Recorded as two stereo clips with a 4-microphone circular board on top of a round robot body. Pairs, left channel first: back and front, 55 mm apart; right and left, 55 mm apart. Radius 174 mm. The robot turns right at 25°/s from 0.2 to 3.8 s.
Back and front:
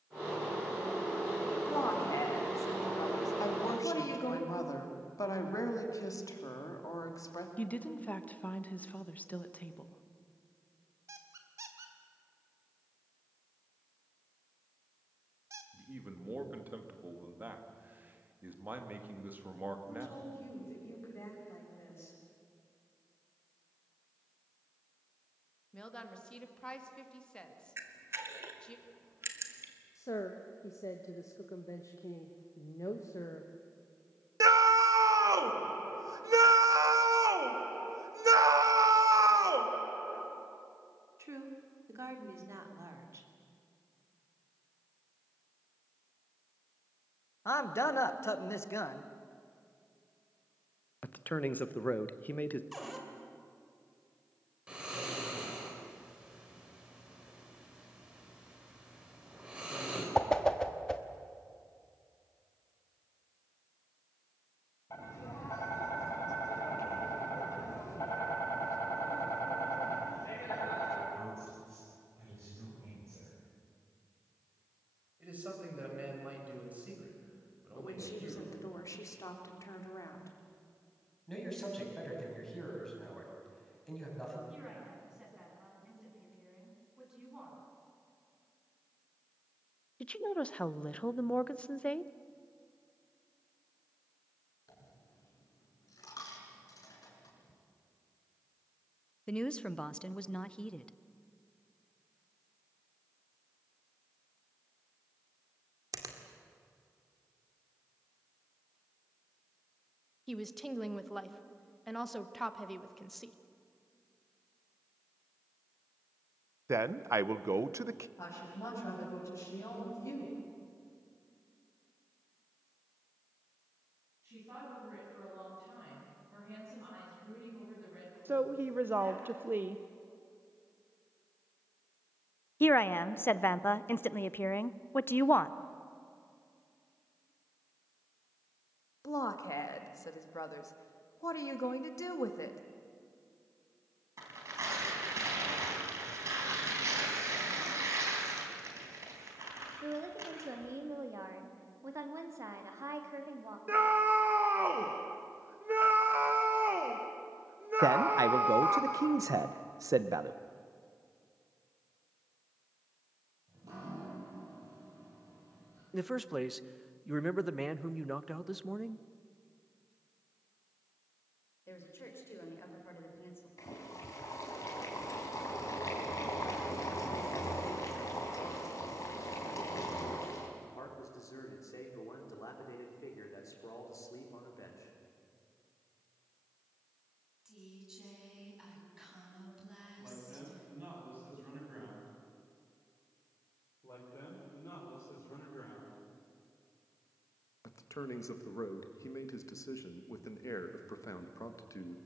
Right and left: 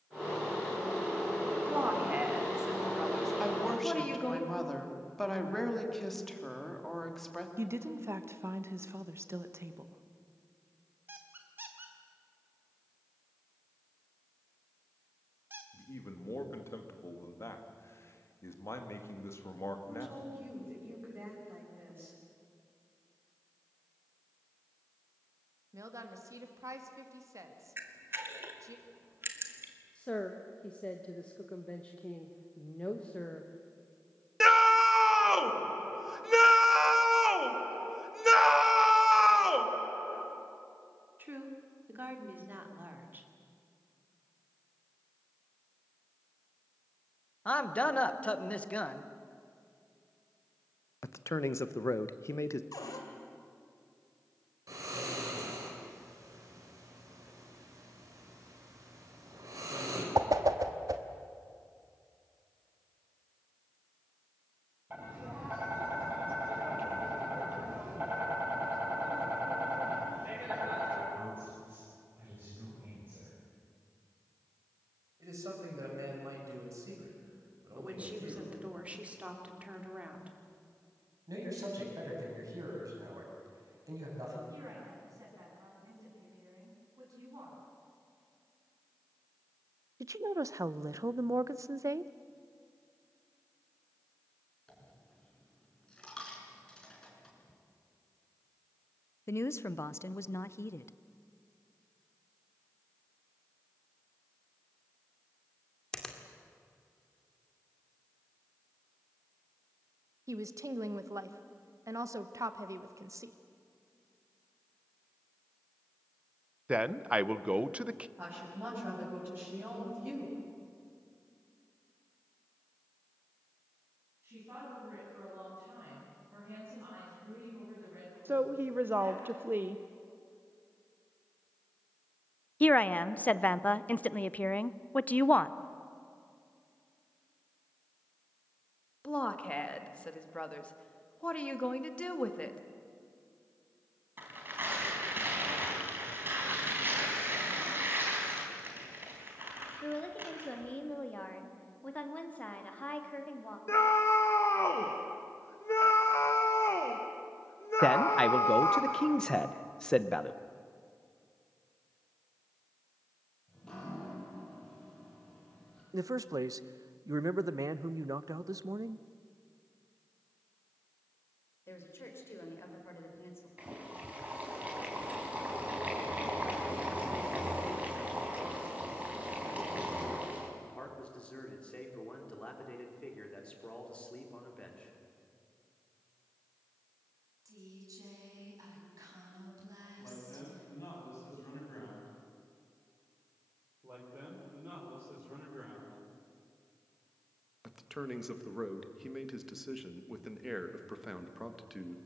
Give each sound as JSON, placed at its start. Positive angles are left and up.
{"t": 1.6, "sound": "a woman speaking", "azimuth_deg": 140, "distance_m": 4.0}
{"t": 3.4, "sound": "a woman speaking", "azimuth_deg": 175, "distance_m": 3.0}
{"t": 7.6, "sound": "a woman speaking", "azimuth_deg": 120, "distance_m": 1.6}
{"t": 11.1, "sound": "a squeak", "azimuth_deg": 35, "distance_m": 1.2}
{"t": 15.7, "sound": "a man speaking", "azimuth_deg": -55, "distance_m": 2.5}
{"t": 19.9, "sound": "a woman speaking", "azimuth_deg": 135, "distance_m": 7.5}
{"t": 25.7, "sound": "a woman speaking", "azimuth_deg": 105, "distance_m": 2.5}
{"t": 27.8, "sound": "a camera shutter", "azimuth_deg": 40, "distance_m": 2.0}
{"t": 29.9, "sound": "a woman speaking", "azimuth_deg": -160, "distance_m": 1.5}
{"t": 34.4, "sound": "a scream", "azimuth_deg": 5, "distance_m": 1.6}
{"t": 41.2, "sound": "a woman speaking", "azimuth_deg": 35, "distance_m": 3.0}
{"t": 47.5, "sound": "a man speaking", "azimuth_deg": -155, "distance_m": 1.5}
{"t": 51.0, "sound": "a man speaking", "azimuth_deg": -120, "distance_m": 0.9}
{"t": 52.7, "sound": "a cupboard door", "azimuth_deg": -85, "distance_m": 2.5}
{"t": 54.7, "sound": "snoring", "azimuth_deg": 75, "distance_m": 5.0}
{"t": 60.1, "sound": "a whoosh", "azimuth_deg": 105, "distance_m": 1.0}
{"t": 64.9, "sound": "tapping", "azimuth_deg": 145, "distance_m": 7.0}
{"t": 71.1, "sound": "a woman speaking", "azimuth_deg": 35, "distance_m": 7.0}
{"t": 75.2, "sound": "a man speaking", "azimuth_deg": 65, "distance_m": 6.0}
{"t": 77.8, "sound": "a woman speaking", "azimuth_deg": 155, "distance_m": 3.0}
{"t": 81.3, "sound": "a man speaking", "azimuth_deg": 100, "distance_m": 7.0}
{"t": 84.5, "sound": "a woman speaking", "azimuth_deg": 80, "distance_m": 9.5}
{"t": 90.0, "sound": "a woman speaking", "azimuth_deg": 110, "distance_m": 0.7}
{"t": 94.7, "sound": "a dropped coin", "azimuth_deg": -165, "distance_m": 4.0}
{"t": 99.3, "sound": "a woman speaking", "azimuth_deg": -110, "distance_m": 0.9}
{"t": 105.9, "sound": "a finger snap", "azimuth_deg": -15, "distance_m": 2.0}
{"t": 110.3, "sound": "a woman speaking", "azimuth_deg": 95, "distance_m": 1.4}
{"t": 116.7, "sound": "a man speaking", "azimuth_deg": 25, "distance_m": 0.8}
{"t": 118.2, "sound": "a woman speaking", "azimuth_deg": 150, "distance_m": 6.0}
{"t": 124.2, "sound": "a woman speaking", "azimuth_deg": 40, "distance_m": 8.5}
{"t": 128.2, "sound": "a woman speaking", "azimuth_deg": 45, "distance_m": 0.9}
{"t": 132.6, "sound": "a woman speaking", "azimuth_deg": -145, "distance_m": 0.8}
{"t": 139.0, "sound": "a woman speaking", "azimuth_deg": -160, "distance_m": 1.6}
{"t": 144.2, "sound": "tearing paper", "azimuth_deg": 35, "distance_m": 3.5}
{"t": 149.8, "sound": "a woman speaking", "azimuth_deg": -30, "distance_m": 3.0}
{"t": 153.7, "sound": "a scream", "azimuth_deg": -55, "distance_m": 1.5}
{"t": 157.8, "sound": "a man speaking", "azimuth_deg": -15, "distance_m": 0.5}
{"t": 163.5, "sound": "dripping", "azimuth_deg": -15, "distance_m": 9.5}
{"t": 165.9, "sound": "a man speaking", "azimuth_deg": 85, "distance_m": 0.7}
{"t": 171.7, "sound": "a woman speaking", "azimuth_deg": -135, "distance_m": 3.5}
{"t": 173.6, "sound": "boiling", "azimuth_deg": 150, "distance_m": 3.5}
{"t": 180.6, "sound": "a man speaking", "azimuth_deg": -160, "distance_m": 4.0}
{"t": 187.4, "sound": "a woman speaking", "azimuth_deg": 80, "distance_m": 8.0}
{"t": 190.0, "sound": "a man speaking", "azimuth_deg": -55, "distance_m": 9.0}
{"t": 193.8, "sound": "a man speaking", "azimuth_deg": 145, "distance_m": 4.5}
{"t": 197.6, "sound": "a man speaking", "azimuth_deg": 175, "distance_m": 2.0}